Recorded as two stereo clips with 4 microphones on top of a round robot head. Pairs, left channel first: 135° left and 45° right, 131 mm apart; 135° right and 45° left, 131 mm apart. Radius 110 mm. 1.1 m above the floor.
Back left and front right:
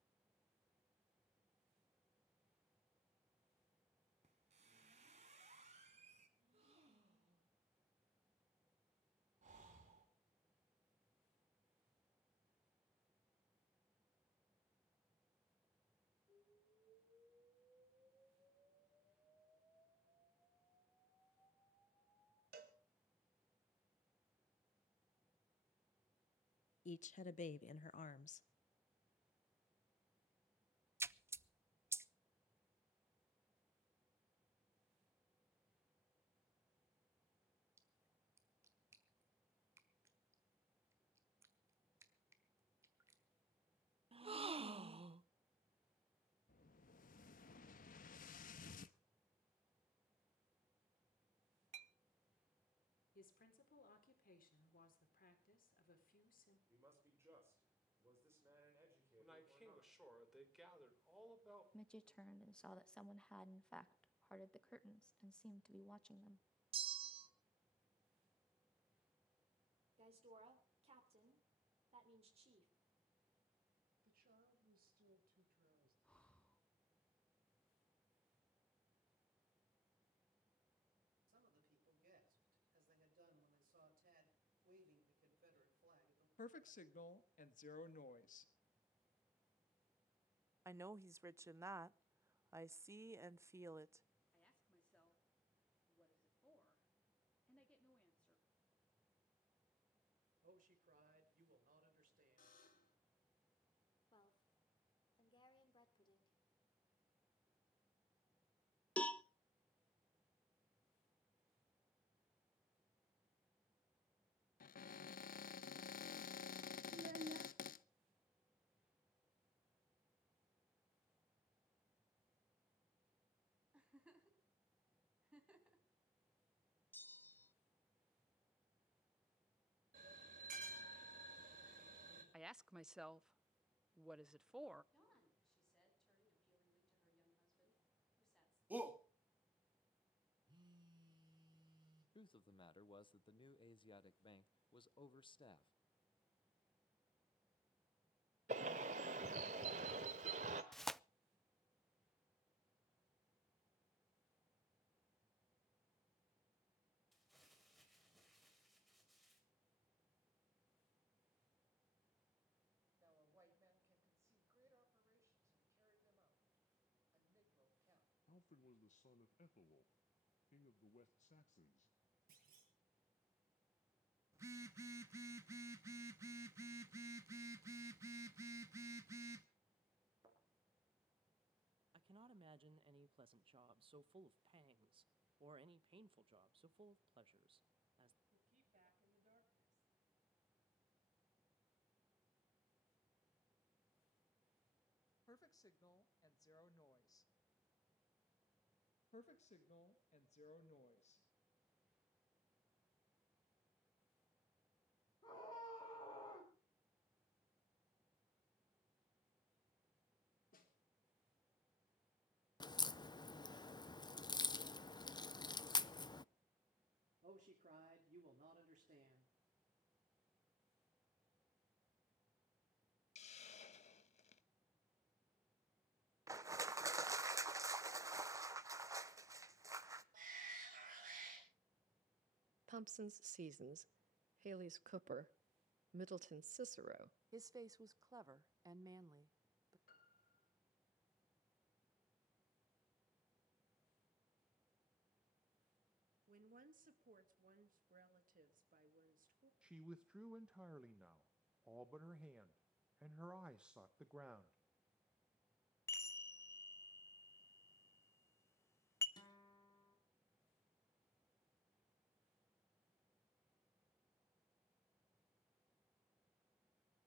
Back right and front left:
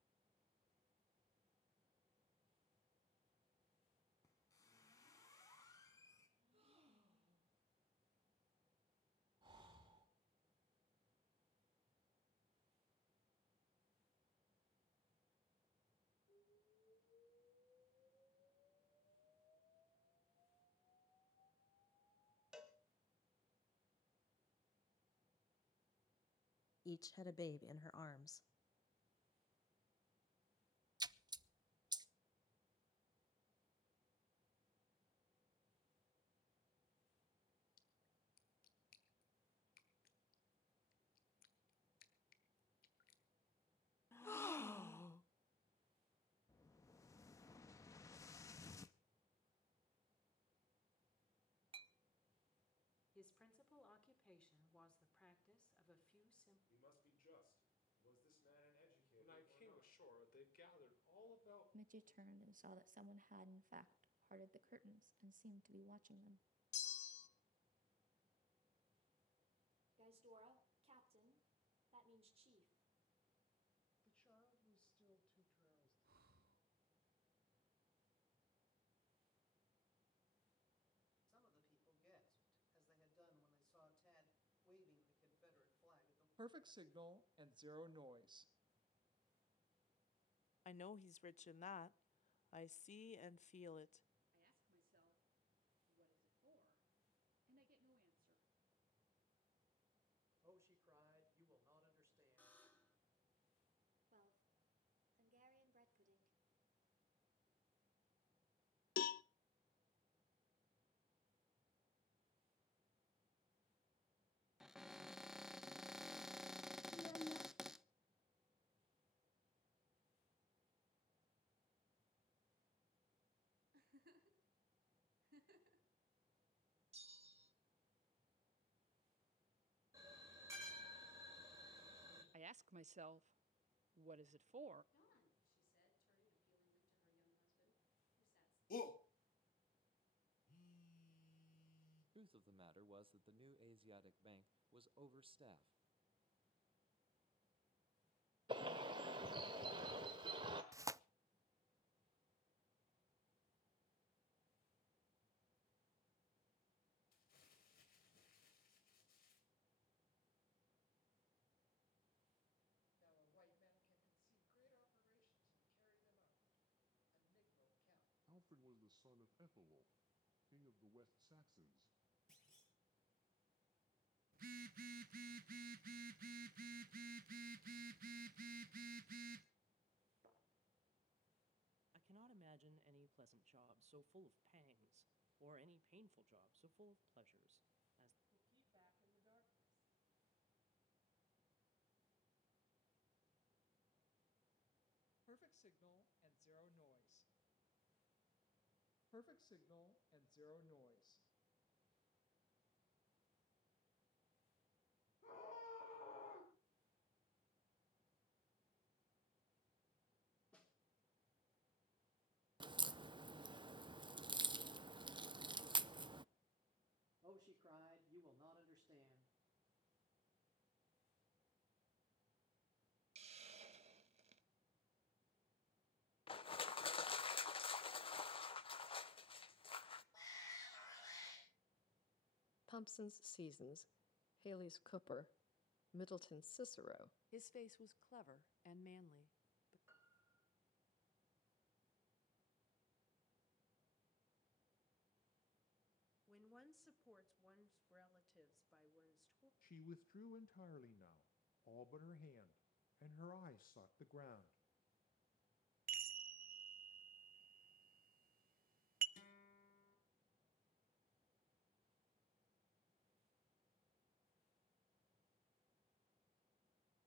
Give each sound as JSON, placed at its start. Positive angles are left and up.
{"t": 4.2, "sound": "a squeak", "azimuth_deg": -70, "distance_m": 1.1}
{"t": 6.4, "sound": "a gasp", "azimuth_deg": -5, "distance_m": 5.0}
{"t": 9.4, "sound": "breathing", "azimuth_deg": -15, "distance_m": 5.5}
{"t": 16.3, "sound": "an explosion", "azimuth_deg": -150, "distance_m": 7.5}
{"t": 22.5, "sound": "a cowbell", "azimuth_deg": -40, "distance_m": 1.1}
{"t": 26.9, "sound": "a woman speaking", "azimuth_deg": 165, "distance_m": 0.6}
{"t": 31.0, "sound": "a splash", "azimuth_deg": 10, "distance_m": 0.6}
{"t": 37.8, "sound": "a splash", "azimuth_deg": -120, "distance_m": 1.3}
{"t": 44.1, "sound": "a gasp", "azimuth_deg": -70, "distance_m": 1.0}
{"t": 46.5, "sound": "an explosion", "azimuth_deg": 160, "distance_m": 0.8}
{"t": 51.7, "sound": "a clink", "azimuth_deg": -10, "distance_m": 0.7}
{"t": 53.1, "sound": "a woman speaking", "azimuth_deg": 145, "distance_m": 4.0}
{"t": 56.7, "sound": "a man speaking", "azimuth_deg": -120, "distance_m": 6.0}
{"t": 59.2, "sound": "a man speaking", "azimuth_deg": -135, "distance_m": 5.0}
{"t": 61.7, "sound": "a woman speaking", "azimuth_deg": 50, "distance_m": 1.7}
{"t": 66.7, "sound": "a bell", "azimuth_deg": -95, "distance_m": 1.1}
{"t": 70.0, "sound": "a woman speaking", "azimuth_deg": 0, "distance_m": 3.0}
{"t": 74.0, "sound": "a woman speaking", "azimuth_deg": -50, "distance_m": 5.0}
{"t": 76.0, "sound": "breathing", "azimuth_deg": 50, "distance_m": 1.1}
{"t": 81.3, "sound": "a man speaking", "azimuth_deg": -50, "distance_m": 7.0}
{"t": 86.4, "sound": "a woman speaking", "azimuth_deg": 105, "distance_m": 1.4}
{"t": 90.7, "sound": "a woman speaking", "azimuth_deg": -115, "distance_m": 0.7}
{"t": 94.3, "sound": "a woman speaking", "azimuth_deg": 50, "distance_m": 2.5}
{"t": 100.4, "sound": "a man speaking", "azimuth_deg": -25, "distance_m": 4.5}
{"t": 102.4, "sound": "a buzzer", "azimuth_deg": 150, "distance_m": 3.0}
{"t": 104.1, "sound": "a woman speaking", "azimuth_deg": 75, "distance_m": 3.0}
{"t": 109.0, "sound": "a cowbell", "azimuth_deg": -145, "distance_m": 0.5}
{"t": 114.6, "sound": "a cupboard door", "azimuth_deg": 135, "distance_m": 0.6}
{"t": 116.9, "sound": "a child speaking", "azimuth_deg": -70, "distance_m": 0.5}
{"t": 123.7, "sound": "a giggle", "azimuth_deg": 35, "distance_m": 2.0}
{"t": 126.9, "sound": "a bell", "azimuth_deg": 60, "distance_m": 1.0}
{"t": 129.9, "sound": "a bell", "azimuth_deg": -25, "distance_m": 6.5}
{"t": 132.3, "sound": "a woman speaking", "azimuth_deg": 35, "distance_m": 0.6}
{"t": 134.9, "sound": "a woman speaking", "azimuth_deg": -140, "distance_m": 9.0}
{"t": 138.7, "sound": "a shout", "azimuth_deg": -125, "distance_m": 2.5}
{"t": 140.5, "sound": "a phone buzzing", "azimuth_deg": -105, "distance_m": 3.5}
{"t": 142.2, "sound": "a man speaking", "azimuth_deg": 85, "distance_m": 0.8}
{"t": 148.5, "sound": "a bird", "azimuth_deg": -10, "distance_m": 1.2}
{"t": 150.7, "sound": "tearing paper", "azimuth_deg": 50, "distance_m": 0.5}
{"t": 157.1, "sound": "crumpling", "azimuth_deg": -135, "distance_m": 4.5}
{"t": 163.0, "sound": "a woman speaking", "azimuth_deg": -115, "distance_m": 7.0}
{"t": 168.3, "sound": "a man speaking", "azimuth_deg": 105, "distance_m": 1.0}
{"t": 172.3, "sound": "a clunk", "azimuth_deg": -45, "distance_m": 8.5}
{"t": 174.3, "sound": "a phone buzzing", "azimuth_deg": 25, "distance_m": 0.7}
{"t": 180.2, "sound": "a thud", "azimuth_deg": 15, "distance_m": 3.5}
{"t": 181.9, "sound": "a woman speaking", "azimuth_deg": 5, "distance_m": 0.7}
{"t": 188.3, "sound": "a woman speaking", "azimuth_deg": -10, "distance_m": 6.0}
{"t": 195.3, "sound": "a woman speaking", "azimuth_deg": -165, "distance_m": 1.8}
{"t": 199.1, "sound": "a woman speaking", "azimuth_deg": 170, "distance_m": 1.8}
{"t": 205.2, "sound": "a scream", "azimuth_deg": -165, "distance_m": 9.0}
{"t": 210.5, "sound": "a snare drum", "azimuth_deg": 145, "distance_m": 3.5}
{"t": 212.6, "sound": "a crack", "azimuth_deg": 85, "distance_m": 0.6}
{"t": 217.2, "sound": "a man speaking", "azimuth_deg": -15, "distance_m": 3.0}
{"t": 223.2, "sound": "a hiss", "azimuth_deg": 90, "distance_m": 0.7}
{"t": 226.3, "sound": "crushing", "azimuth_deg": -105, "distance_m": 1.0}
{"t": 230.1, "sound": "a shout", "azimuth_deg": -65, "distance_m": 5.0}
{"t": 232.7, "sound": "a woman speaking", "azimuth_deg": -80, "distance_m": 0.6}
{"t": 237.3, "sound": "a woman speaking", "azimuth_deg": -110, "distance_m": 0.7}
{"t": 239.9, "sound": "a piano", "azimuth_deg": 120, "distance_m": 3.0}
{"t": 246.3, "sound": "a woman speaking", "azimuth_deg": -45, "distance_m": 2.5}
{"t": 249.6, "sound": "a man speaking", "azimuth_deg": -130, "distance_m": 1.0}
{"t": 255.9, "sound": "a chime", "azimuth_deg": 60, "distance_m": 0.7}
{"t": 259.2, "sound": "a guitar", "azimuth_deg": -165, "distance_m": 3.5}